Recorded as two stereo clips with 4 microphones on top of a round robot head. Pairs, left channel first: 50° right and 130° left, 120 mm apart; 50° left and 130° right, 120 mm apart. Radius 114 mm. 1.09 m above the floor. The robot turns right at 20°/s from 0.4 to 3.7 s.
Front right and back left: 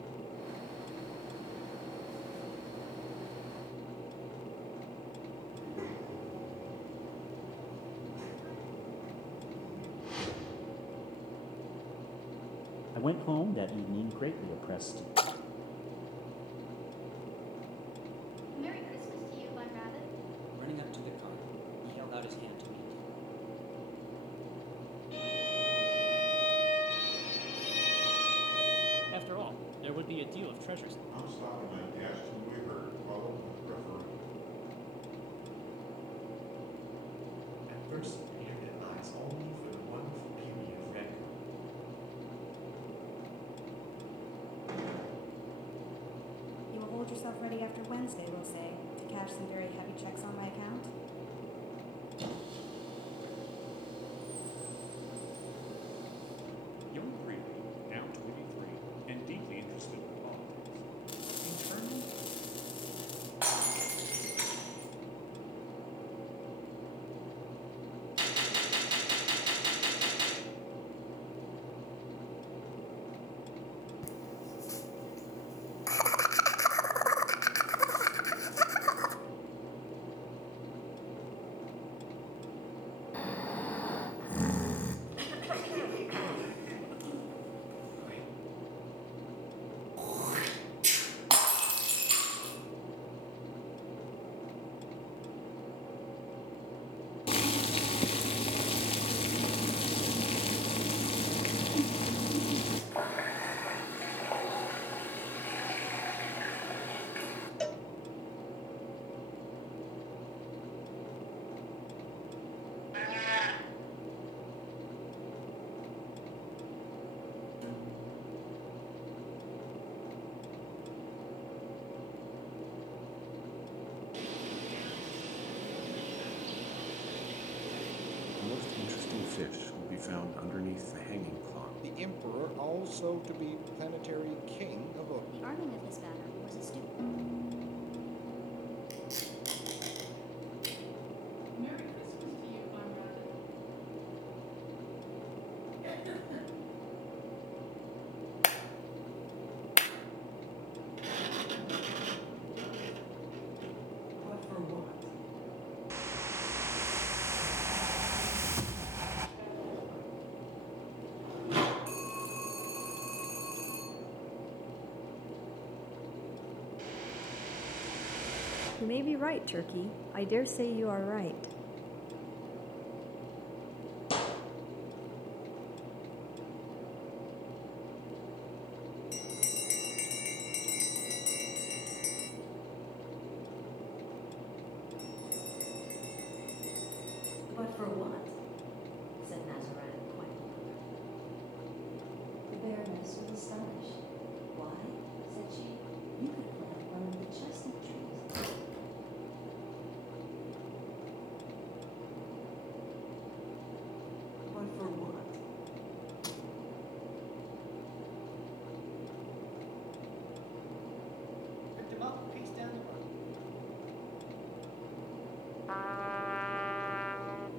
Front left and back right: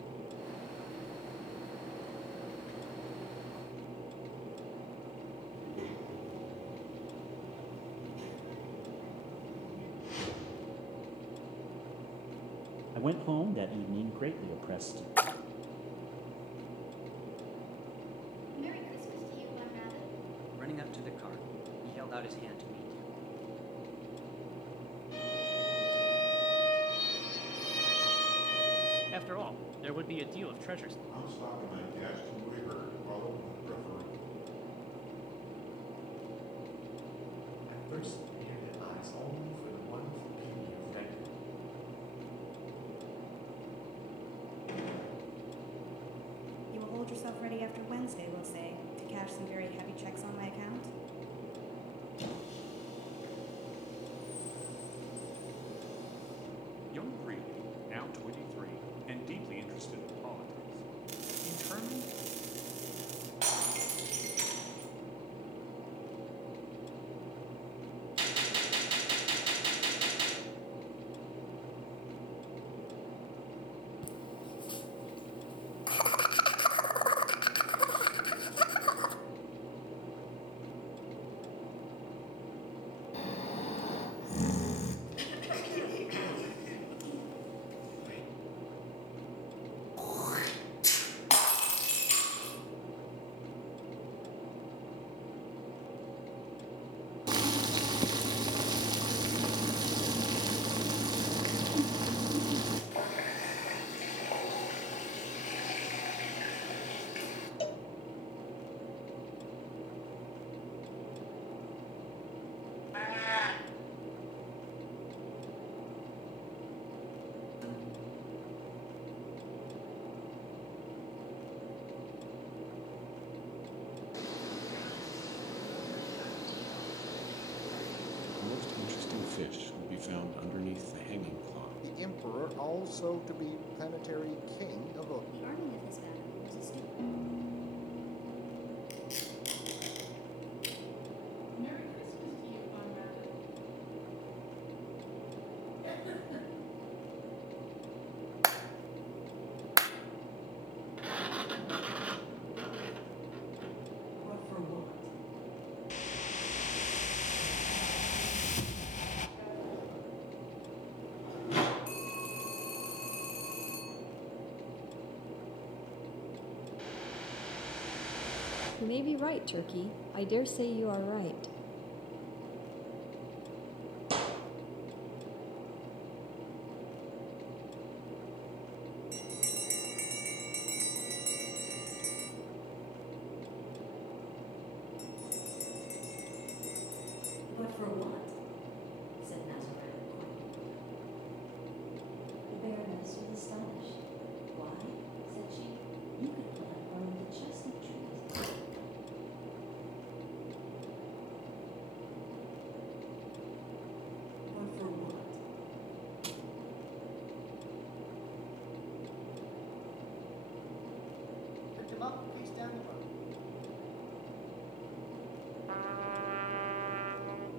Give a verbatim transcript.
I went home that evening greatly oppressed. Merry Christmas to you, my madam. Running up to the car, he held out his hand to me. After all, there would be a deal of treasures. I'm stopping at Gaston Weaver, followed with the referee. At first, Peter had eyes only for the wonderful beauty of Redcoat. You will hold yourself ready after Wednesday, we'll say, to cash some very heavy checks on my account? Young Green, now twenty-three, and deeply interested in politics. Internally, also to be planetary king of Oakley. Learning of this matter was a student. Merry Christmas to you, Conrad. What for what? You may be right, Turkey. I dare say you are right. But for what? Said Mazarin quietly. The Baroness was astonished. Why? Said she. You could plant one of the chestnut trees. For what? Picked him up, paced down the road.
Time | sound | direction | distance
5.5 | a child speaking | 160° right | 3 m
10.0 | a whoosh | 35° left | 6 m
12.9 | a man speaking | 95° right | 0.6 m
15.2 | a splash | 20° right | 0.6 m
18.5 | a woman speaking | 145° right | 5.5 m
20.6 | a man speaking | 150° left | 1.3 m
25.1 | a violin | 10° right | 3 m
29.1 | a man speaking | 150° left | 0.7 m
31.1 | a man speaking | 100° left | 7 m
37.7 | a man speaking | 100° left | 5.5 m
44.7 | a gunshot | 65° left | 2.5 m
46.7 | a woman speaking | 100° right | 1.5 m
52.2 | a squeak | 80° left | 2.5 m
56.9 | a man speaking | 40° right | 1.8 m
61.1 | frying | 100° right | 1.7 m
63.4 | breaking glass | 155° right | 4.5 m
68.2 | a gunshot | straight behind | 6 m
74.0 | laughter | 10° left | 1.2 m
83.1 | snoring | 25° left | 1.8 m
85.1 | throat clearing | 55° left | 1.6 m
90.0 | throat clearing | 115° left | 3 m
91.3 | breaking glass | 85° left | 3.5 m
97.3 | boiling | 80° right | 0.5 m
102.9 | a running tap | 25° left | 1.0 m
107.6 | a cowbell | 35° left | 1.0 m
112.9 | a cat meowing | 125° left | 1.5 m
117.6 | a guitar | 165° left | 3.5 m
124.1 | a bird | 115° left | 1.9 m
128.4 | a man speaking | 160° right | 1.5 m
131.8 | a man speaking | 105° left | 0.7 m
135.3 | a woman speaking | 35° left | 1.9 m
137.0 | a piano | 5° left | 3 m
138.9 | tape being pulled | 65° left | 2.5 m
141.5 | a woman speaking | 90° left | 5.5 m
145.8 | a giggle | 95° left | 6.5 m
148.4 | a clap | 65° right | 0.7 m
151.0 | a sliding door | 150° left | 0.8 m
154.2 | a woman speaking | 65° left | 7.5 m
155.9 | a whoosh | 60° left | 0.9 m
159.4 | a drawer | 85° left | 9.5 m
161.9 | a phone ringing | 60° left | 3.5 m
166.8 | a whoosh | 135° left | 2.5 m
168.8 | a woman speaking | 20° left | 0.8 m
174.1 | a gunshot | 90° right | 2 m
179.1 | a bell | 65° right | 0.5 m
185.0 | a bell | 30° left | 1.6 m
187.5 | a woman speaking | 30° left | 5.5 m
192.5 | a woman speaking | 170° right | 2.5 m
198.3 | tearing paper | 55° left | 7.5 m
204.5 | a woman speaking | 130° right | 3.5 m
206.2 | crushing | 105° right | 0.9 m
211.8 | a man speaking | 105° left | 3 m
215.7 | a trumpet | 135° right | 1.0 m